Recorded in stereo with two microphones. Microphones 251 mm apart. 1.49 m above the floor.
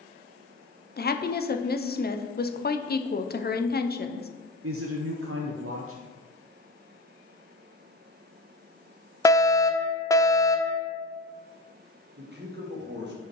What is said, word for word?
The happiness of Miss Smith was quite equal to her intentions. Is it a new kind of watch? The kick of a horse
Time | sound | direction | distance
1.0 | a woman speaking | 40° left (ahead or behind) | 0.6 m
4.6 | a man speaking | 60° right (ahead or behind) | 0.6 m
9.2 | a fire alarm | 15° left (ahead or behind) | 0.6 m
12.2 | a man speaking | 45° right (ahead or behind) | 1.7 m